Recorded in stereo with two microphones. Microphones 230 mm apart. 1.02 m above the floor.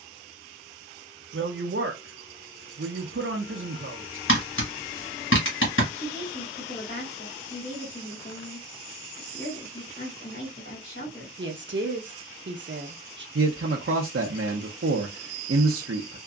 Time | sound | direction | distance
1.3 | a woman speaking | 60° right (ahead or behind) | 0.6 m
4.3 | tapping | 60° left (ahead or behind) | 1.6 m
5.9 | a woman speaking | 60° left (ahead or behind) | 1.7 m
11.4 | a woman speaking | 55° right (ahead or behind) | 0.7 m
13.3 | a man speaking | 65° right (ahead or behind) | 0.6 m